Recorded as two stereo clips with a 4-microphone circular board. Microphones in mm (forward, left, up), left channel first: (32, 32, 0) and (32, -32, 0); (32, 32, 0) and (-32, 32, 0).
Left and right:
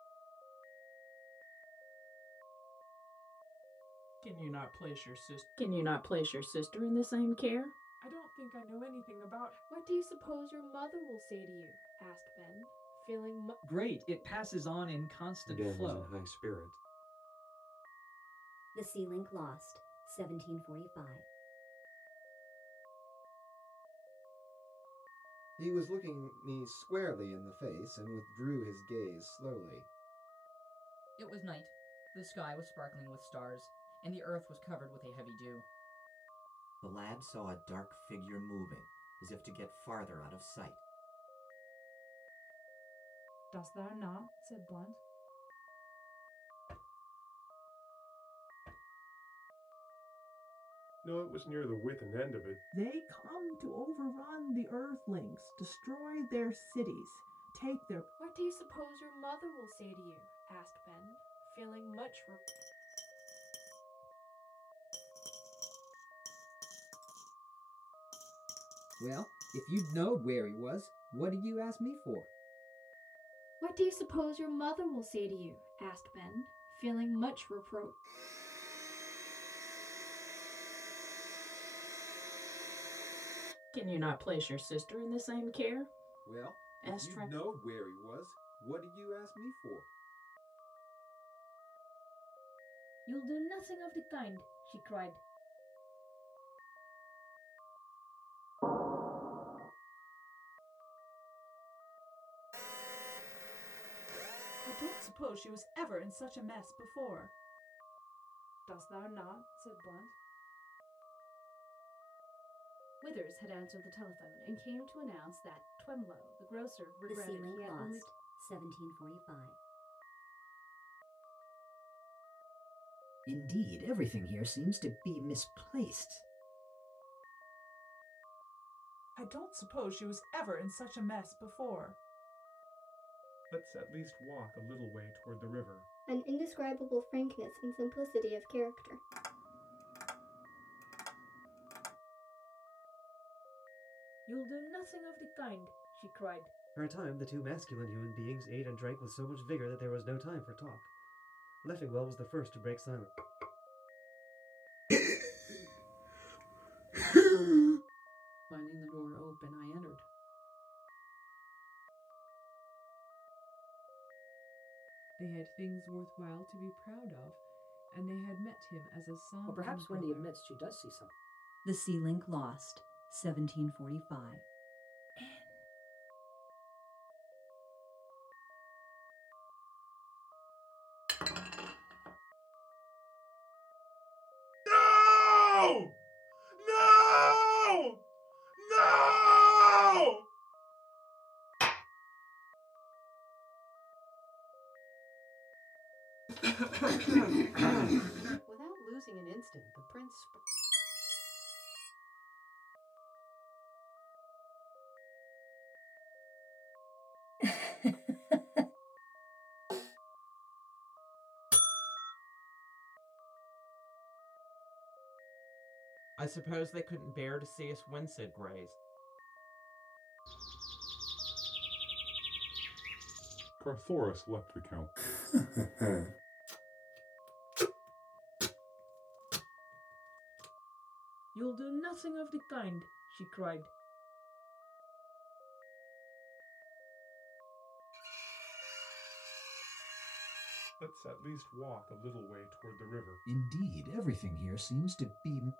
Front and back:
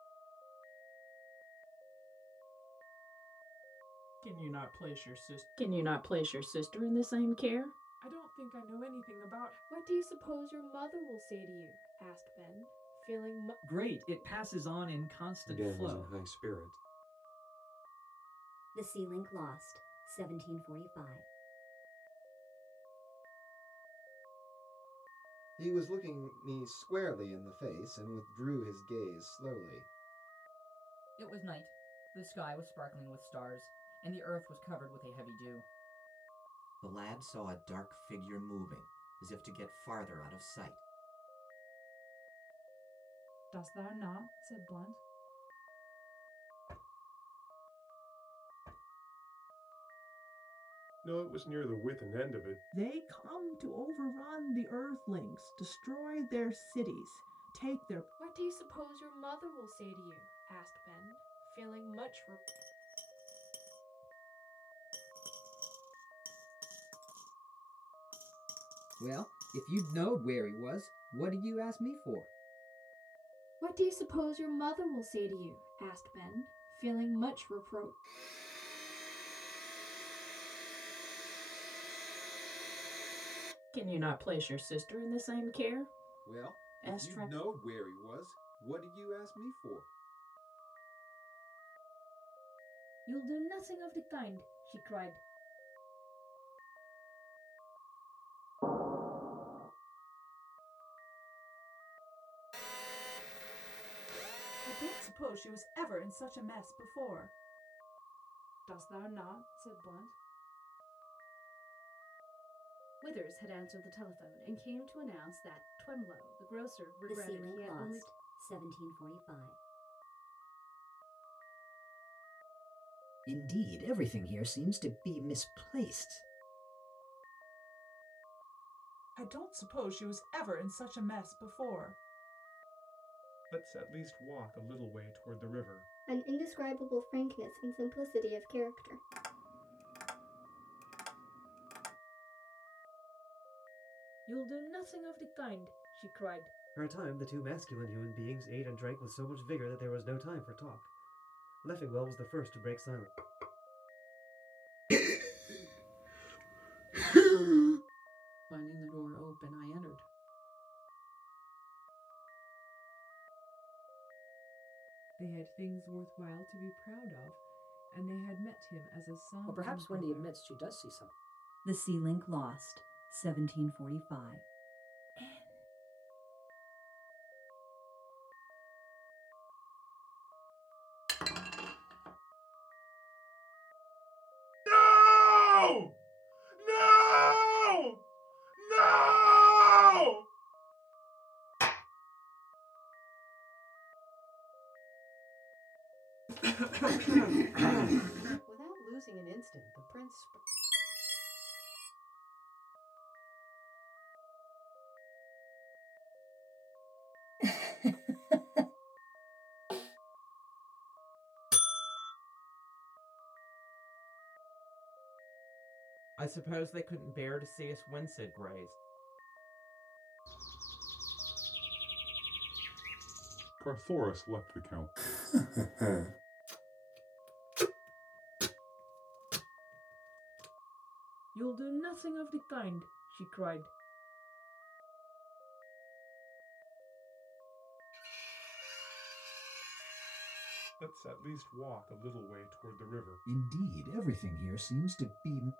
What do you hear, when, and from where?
4.2 s a woman speaking: straight behind, 2 m
5.6 s a woman speaking: 120° left, 1.2 m
8.0 s a woman speaking: 130° left, 1.2 m
9.7 s a woman speaking: 145° right, 1.5 m
13.6 s a man speaking: 150° left, 1.3 m
15.5 s a man speaking: 115° left, 1.8 m
18.8 s a woman speaking: 140° left, 1.8 m
25.6 s a man speaking: 120° right, 1.6 m
31.2 s a man speaking: 20° left, 1.9 m
36.8 s a man speaking: 105° left, 2 m
43.5 s a woman speaking: 130° left, 1.1 m
46.7 s a drawer: 175° right, 1.6 m
51.0 s a man speaking: 100° left, 1.2 m
52.7 s a woman speaking: 105° right, 2 m
58.2 s a woman speaking: 115° left, 1.8 m
62.5 s a dropped coin: 120° left, 0.6 m
69.0 s a man speaking: 110° right, 1.9 m
73.6 s a woman speaking: 165° left, 2 m
78.0 s a blender: 90° right, 0.8 m
83.7 s a woman speaking: 155° right, 1.8 m
86.3 s a man speaking: 95° left, 1.6 m
93.1 s a woman speaking: 145° left, 1.9 m
98.6 s an explosion: 160° left, 0.8 m
102.5 s a phone buzzing: 90° right, 0.8 m
104.6 s a woman speaking: straight ahead, 1.2 m
108.7 s a woman speaking: 90° left, 1.5 m
113.0 s a woman speaking: 120° right, 1.5 m
117.1 s a woman speaking: 65° left, 1.7 m
123.3 s a man speaking: 95° right, 1.4 m
129.2 s a woman speaking: 125° left, 1.7 m
133.5 s a man speaking: 85° right, 1.2 m
136.1 s a woman speaking: 170° right, 1.8 m
139.1 s tapping: 85° left, 1.1 m
144.3 s a woman speaking: 85° left, 1.4 m
146.8 s a man speaking: 40° left, 1.3 m
153.2 s frying: 170° right, 1.5 m
154.9 s a gasp: 120° right, 1.1 m
158.5 s a woman speaking: 80° left, 1.2 m
165.2 s a woman speaking: 20° left, 1.6 m
169.5 s a man speaking: 80° left, 1.1 m
171.7 s a woman speaking: 165° right, 1.2 m
175.2 s whispering: 160° left, 1.2 m
181.1 s dishes clattering: 85° right, 0.8 m
184.7 s a scream: 170° right, 1.1 m
191.6 s a gunshot: 35° left, 1.2 m
196.3 s throat clearing: 165° left, 2 m
198.5 s a woman speaking: straight behind, 1.8 m
200.5 s a chime: 125° left, 0.8 m
207.4 s a giggle: 140° left, 1.2 m
209.7 s a snare drum: 115° right, 0.6 m
211.5 s a buzzer: 120° right, 1.6 m
216.2 s a woman speaking: 15° left, 1.4 m
220.3 s a bird: 20° left, 0.5 m
223.6 s a man speaking: 90° left, 1.1 m
225.0 s laughter: 105° left, 1.3 m
226.5 s tape being pulled: 140° right, 1.4 m
231.3 s a woman speaking: 165° right, 1.3 m
237.9 s cutlery clinking: 125° right, 1.1 m
240.8 s a man speaking: 135° left, 1.7 m
243.3 s a man speaking: 175° right, 2 m